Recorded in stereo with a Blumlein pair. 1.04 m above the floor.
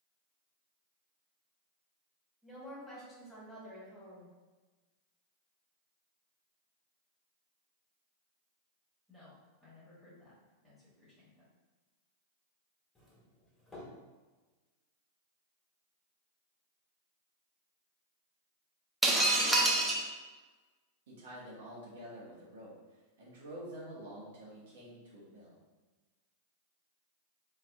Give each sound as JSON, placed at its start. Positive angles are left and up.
{"t": 2.4, "sound": "a woman speaking", "azimuth_deg": 10, "distance_m": 2.0}
{"t": 9.1, "sound": "a woman speaking", "azimuth_deg": -10, "distance_m": 1.7}
{"t": 12.9, "sound": "a doorbell", "azimuth_deg": 10, "distance_m": 1.8}
{"t": 19.0, "sound": "breaking glass", "azimuth_deg": -10, "distance_m": 0.7}
{"t": 21.1, "sound": "a man speaking", "azimuth_deg": -60, "distance_m": 1.4}